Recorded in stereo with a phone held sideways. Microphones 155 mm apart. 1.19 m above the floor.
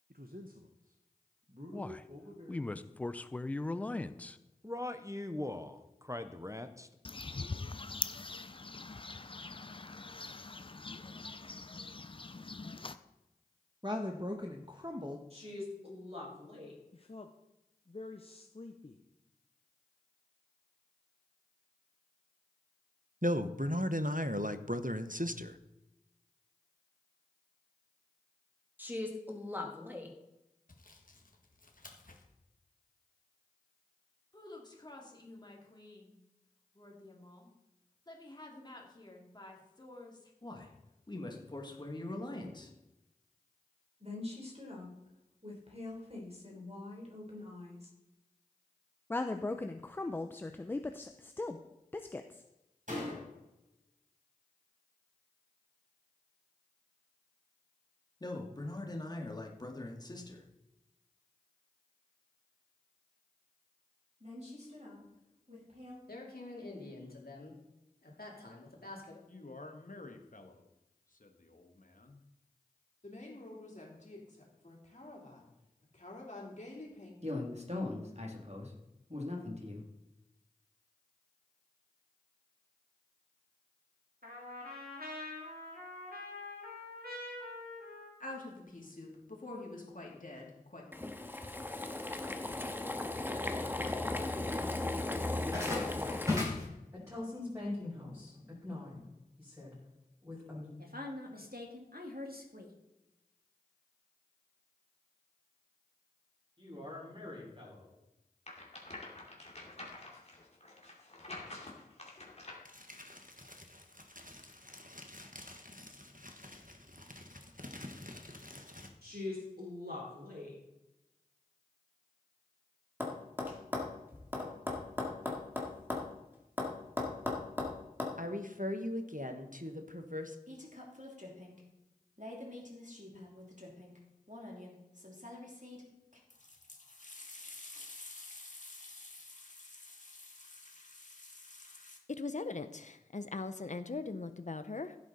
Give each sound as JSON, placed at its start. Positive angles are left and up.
{"t": 0.1, "sound": "a man speaking", "side_deg": -75, "distance_m": 0.8}
{"t": 1.7, "sound": "a man speaking", "side_deg": 10, "distance_m": 0.5}
{"t": 4.6, "sound": "a man speaking", "side_deg": -20, "distance_m": 0.7}
{"t": 7.0, "sound": "a bird", "side_deg": 35, "distance_m": 0.5}
{"t": 13.8, "sound": "a woman speaking", "side_deg": -30, "distance_m": 0.8}
{"t": 15.3, "sound": "a woman speaking", "side_deg": -40, "distance_m": 6.0}
{"t": 16.9, "sound": "a woman speaking", "side_deg": 40, "distance_m": 0.7}
{"t": 23.2, "sound": "a man speaking", "side_deg": -60, "distance_m": 0.7}
{"t": 28.8, "sound": "a woman speaking", "side_deg": -15, "distance_m": 2.0}
{"t": 30.7, "sound": "sawing", "side_deg": 65, "distance_m": 1.7}
{"t": 34.3, "sound": "a woman speaking", "side_deg": 30, "distance_m": 2.5}
{"t": 40.4, "sound": "a man speaking", "side_deg": 30, "distance_m": 2.0}
{"t": 44.0, "sound": "a woman speaking", "side_deg": -40, "distance_m": 4.0}
{"t": 49.1, "sound": "a woman speaking", "side_deg": 15, "distance_m": 0.6}
{"t": 52.9, "sound": "a door slam", "side_deg": -55, "distance_m": 5.0}
{"t": 58.2, "sound": "a man speaking", "side_deg": 25, "distance_m": 1.9}
{"t": 64.2, "sound": "a woman speaking", "side_deg": -45, "distance_m": 7.5}
{"t": 66.1, "sound": "a man speaking", "side_deg": 80, "distance_m": 3.0}
{"t": 69.3, "sound": "a man speaking", "side_deg": 60, "distance_m": 1.4}
{"t": 73.0, "sound": "a woman speaking", "side_deg": 50, "distance_m": 3.5}
{"t": 77.2, "sound": "a man speaking", "side_deg": -45, "distance_m": 2.5}
{"t": 84.2, "sound": "a trumpet", "side_deg": -85, "distance_m": 2.5}
{"t": 88.2, "sound": "a woman speaking", "side_deg": 60, "distance_m": 3.0}
{"t": 90.9, "sound": "boiling", "side_deg": -15, "distance_m": 0.9}
{"t": 95.4, "sound": "footsteps", "side_deg": -20, "distance_m": 7.5}
{"t": 96.9, "sound": "a woman speaking", "side_deg": -20, "distance_m": 5.0}
{"t": 100.8, "sound": "a woman speaking", "side_deg": -80, "distance_m": 2.0}
{"t": 106.6, "sound": "a man speaking", "side_deg": -35, "distance_m": 5.0}
{"t": 108.5, "sound": "a rattle", "side_deg": 45, "distance_m": 2.5}
{"t": 112.7, "sound": "crumpling", "side_deg": -60, "distance_m": 1.3}
{"t": 119.0, "sound": "a woman speaking", "side_deg": -80, "distance_m": 3.5}
{"t": 123.0, "sound": "tapping", "side_deg": -15, "distance_m": 2.0}
{"t": 128.2, "sound": "a woman speaking", "side_deg": -60, "distance_m": 1.2}
{"t": 130.5, "sound": "a woman speaking", "side_deg": -55, "distance_m": 3.0}
{"t": 136.3, "sound": "a running tap", "side_deg": 55, "distance_m": 1.6}
{"t": 142.1, "sound": "a woman speaking", "side_deg": 50, "distance_m": 0.6}